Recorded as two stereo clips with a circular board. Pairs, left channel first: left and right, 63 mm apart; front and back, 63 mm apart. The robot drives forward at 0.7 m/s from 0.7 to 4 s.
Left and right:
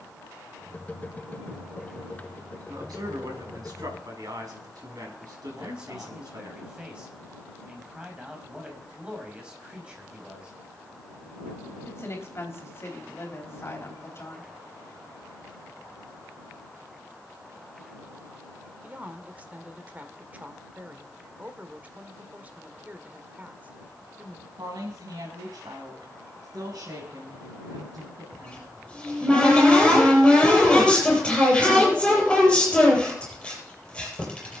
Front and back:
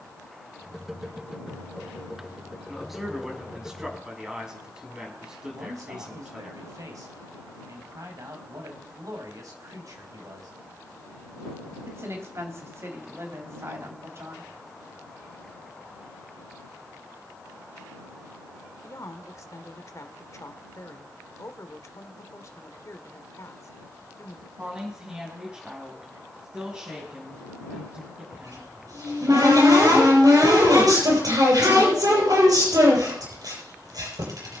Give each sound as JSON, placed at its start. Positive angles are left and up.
{"t": 2.7, "sound": "a man speaking", "azimuth_deg": -90, "distance_m": 5.0}
{"t": 5.5, "sound": "a man speaking", "azimuth_deg": -160, "distance_m": 4.0}
{"t": 11.8, "sound": "a woman speaking", "azimuth_deg": 140, "distance_m": 3.5}
{"t": 18.8, "sound": "a woman speaking", "azimuth_deg": -25, "distance_m": 1.5}
{"t": 24.6, "sound": "a woman speaking", "azimuth_deg": -110, "distance_m": 3.5}
{"t": 28.3, "sound": "a cupboard door", "azimuth_deg": 165, "distance_m": 8.0}